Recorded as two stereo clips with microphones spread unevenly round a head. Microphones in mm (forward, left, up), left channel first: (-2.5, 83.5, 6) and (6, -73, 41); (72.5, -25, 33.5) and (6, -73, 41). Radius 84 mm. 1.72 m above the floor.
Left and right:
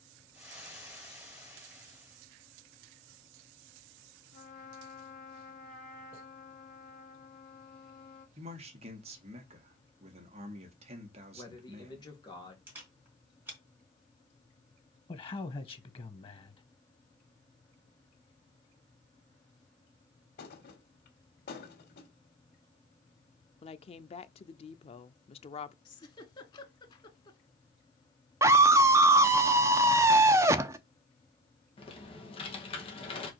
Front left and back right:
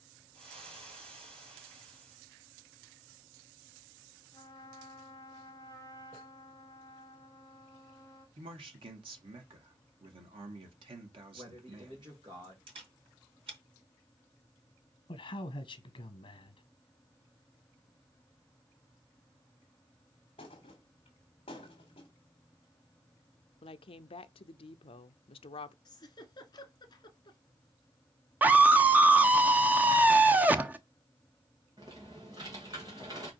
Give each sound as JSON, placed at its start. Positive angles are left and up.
{"t": 0.3, "sound": "frying", "azimuth_deg": -165, "distance_m": 4.0}
{"t": 4.3, "sound": "a trumpet", "azimuth_deg": 75, "distance_m": 1.3}
{"t": 8.4, "sound": "a man speaking", "azimuth_deg": -135, "distance_m": 1.9}
{"t": 11.3, "sound": "a man speaking", "azimuth_deg": 160, "distance_m": 2.5}
{"t": 12.7, "sound": "a camera shutter", "azimuth_deg": -160, "distance_m": 3.5}
{"t": 15.1, "sound": "a man speaking", "azimuth_deg": 30, "distance_m": 1.1}
{"t": 20.4, "sound": "a thud", "azimuth_deg": 60, "distance_m": 2.0}
{"t": 23.6, "sound": "a woman speaking", "azimuth_deg": 35, "distance_m": 0.6}
{"t": 25.9, "sound": "a giggle", "azimuth_deg": 25, "distance_m": 1.5}
{"t": 28.4, "sound": "a scream", "azimuth_deg": -105, "distance_m": 0.6}
{"t": 31.8, "sound": "typing on a keyboard", "azimuth_deg": 155, "distance_m": 2.0}